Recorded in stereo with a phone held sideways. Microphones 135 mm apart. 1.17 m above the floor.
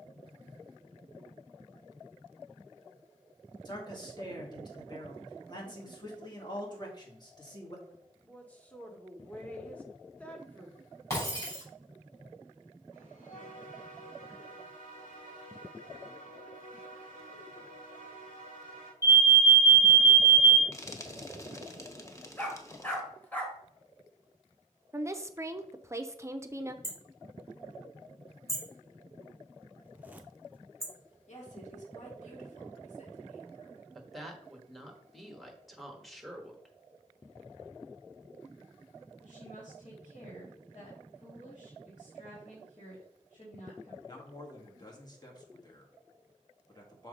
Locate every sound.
3.6 s a man speaking: 30° left (ahead or behind), 1.9 m
7.9 s a woman speaking: 10° left (ahead or behind), 1.3 m
11.1 s breaking glass: 20° left (ahead or behind), 4 m
12.9 s a bell: 75° left (ahead or behind), 2.5 m
19.0 s an alarm: 25° right (ahead or behind), 1.1 m
20.7 s frying: 25° left (ahead or behind), 0.8 m
22.4 s a dog barking: 15° left (ahead or behind), 1.6 m
24.9 s a woman speaking: 20° right (ahead or behind), 0.6 m
26.8 s hammering: 25° left (ahead or behind), 1.4 m
29.9 s a zipper: 15° right (ahead or behind), 0.7 m
31.3 s a woman speaking: 60° left (ahead or behind), 2.5 m
34.0 s a woman speaking: centre (ahead or behind), 1.3 m
39.2 s a woman speaking: 65° left (ahead or behind), 2.5 m
44.0 s a man speaking: 30° left (ahead or behind), 1.6 m